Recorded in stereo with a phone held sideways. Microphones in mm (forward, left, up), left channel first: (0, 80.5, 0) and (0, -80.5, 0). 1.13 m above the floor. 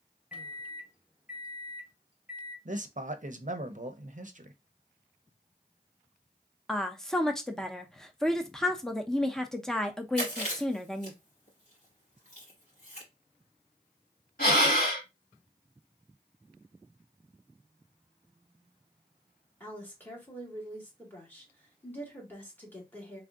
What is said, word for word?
This spot is memorable in history. Ah, so much the better, for it is possible that you may have to die a great deal sooner than you... Alice carefully released the brush and did her best to get the hair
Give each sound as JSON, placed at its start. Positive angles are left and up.
{"t": 0.3, "sound": "a microwave", "side_deg": -5, "distance_m": 0.8}
{"t": 2.6, "sound": "a man speaking", "side_deg": -50, "distance_m": 0.6}
{"t": 6.7, "sound": "a woman speaking", "side_deg": 5, "distance_m": 0.6}
{"t": 10.2, "sound": "chewing", "side_deg": 45, "distance_m": 2.5}
{"t": 14.4, "sound": "breathing", "side_deg": 60, "distance_m": 2.5}
{"t": 19.6, "sound": "a woman speaking", "side_deg": 10, "distance_m": 2.0}